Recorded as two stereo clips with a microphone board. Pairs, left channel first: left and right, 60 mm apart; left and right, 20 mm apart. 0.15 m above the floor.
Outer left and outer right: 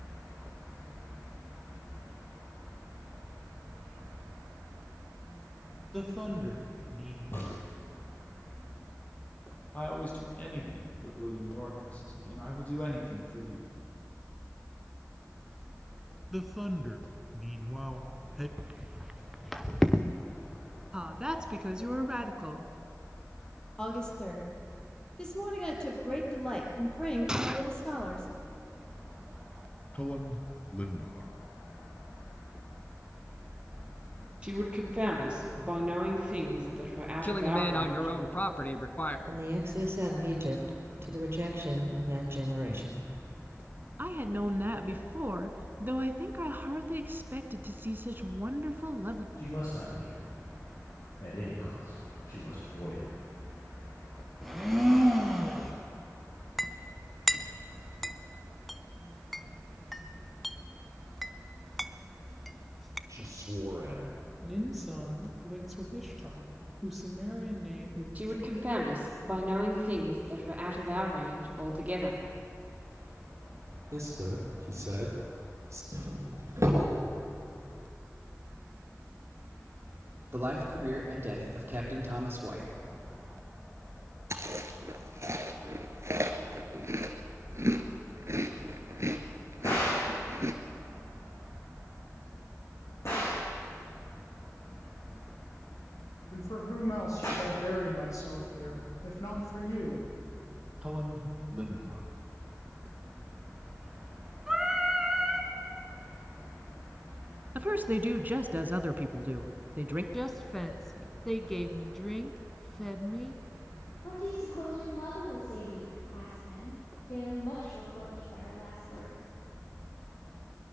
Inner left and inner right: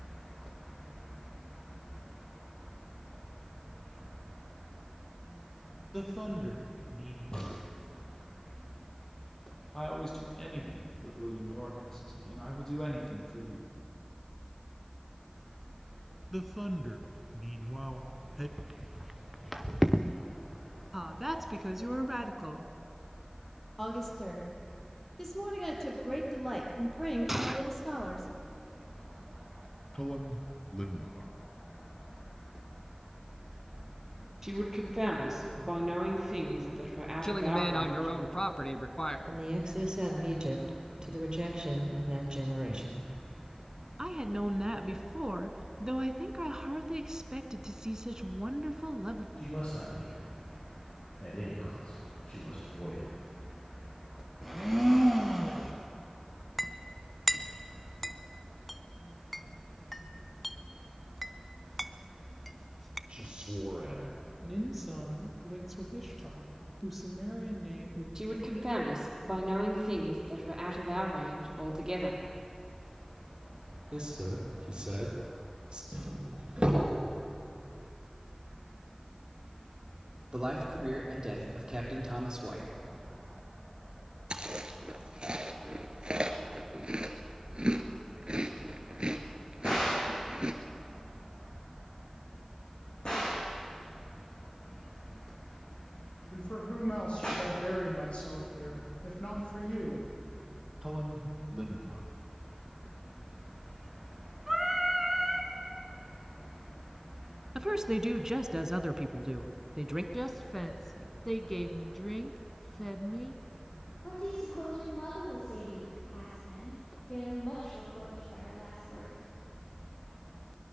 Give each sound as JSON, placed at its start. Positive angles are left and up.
{"t": 5.9, "sound": "a man speaking", "side_deg": 0, "distance_m": 5.5}
{"t": 7.3, "sound": "a crack", "side_deg": 40, "distance_m": 5.0}
{"t": 9.7, "sound": "a man speaking", "side_deg": 25, "distance_m": 4.5}
{"t": 16.3, "sound": "a man speaking", "side_deg": 0, "distance_m": 1.5}
{"t": 18.6, "sound": "footsteps", "side_deg": -25, "distance_m": 1.1}
{"t": 20.9, "sound": "a woman speaking", "side_deg": -15, "distance_m": 1.5}
{"t": 23.8, "sound": "a woman speaking", "side_deg": 15, "distance_m": 4.0}
{"t": 27.3, "sound": "a gunshot", "side_deg": -10, "distance_m": 0.8}
{"t": 29.9, "sound": "a man speaking", "side_deg": 25, "distance_m": 2.0}
{"t": 34.4, "sound": "a woman speaking", "side_deg": -20, "distance_m": 4.5}
{"t": 37.2, "sound": "a man speaking", "side_deg": 30, "distance_m": 1.2}
{"t": 39.3, "sound": "a woman speaking", "side_deg": -45, "distance_m": 4.0}
{"t": 44.0, "sound": "a woman speaking", "side_deg": -35, "distance_m": 1.4}
{"t": 49.4, "sound": "a man speaking", "side_deg": 70, "distance_m": 6.0}
{"t": 54.4, "sound": "a blender", "side_deg": 0, "distance_m": 3.0}
{"t": 56.6, "sound": "a clink", "side_deg": 0, "distance_m": 0.6}
{"t": 63.1, "sound": "a man speaking", "side_deg": -65, "distance_m": 3.5}
{"t": 64.4, "sound": "a woman speaking", "side_deg": 0, "distance_m": 4.5}
{"t": 68.2, "sound": "a woman speaking", "side_deg": -25, "distance_m": 5.0}
{"t": 73.9, "sound": "a man speaking", "side_deg": -50, "distance_m": 4.5}
{"t": 75.9, "sound": "a doorbell", "side_deg": -55, "distance_m": 3.5}
{"t": 80.3, "sound": "a man speaking", "side_deg": -35, "distance_m": 6.0}
{"t": 84.3, "sound": "chewing", "side_deg": -55, "distance_m": 1.4}
{"t": 89.6, "sound": "a gunshot", "side_deg": 50, "distance_m": 8.0}
{"t": 96.3, "sound": "a man speaking", "side_deg": 70, "distance_m": 6.5}
{"t": 100.8, "sound": "a man speaking", "side_deg": -20, "distance_m": 4.5}
{"t": 104.5, "sound": "singing", "side_deg": -10, "distance_m": 2.0}
{"t": 107.5, "sound": "a woman speaking", "side_deg": -30, "distance_m": 1.2}
{"t": 110.1, "sound": "a woman speaking", "side_deg": 5, "distance_m": 1.0}
{"t": 114.0, "sound": "a woman speaking", "side_deg": 65, "distance_m": 5.0}